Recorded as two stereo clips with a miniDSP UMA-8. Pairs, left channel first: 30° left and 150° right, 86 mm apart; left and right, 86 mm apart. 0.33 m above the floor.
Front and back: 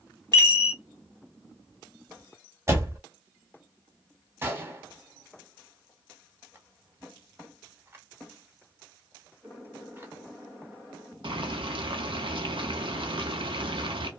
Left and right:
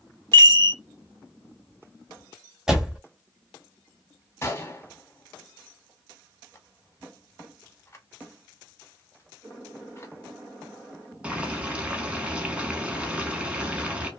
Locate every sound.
0.3 s a chime: 115° right, 0.6 m
2.7 s a door slam: 170° right, 0.8 m
4.4 s a gunshot: 150° left, 0.7 m
11.2 s boiling: 165° right, 0.7 m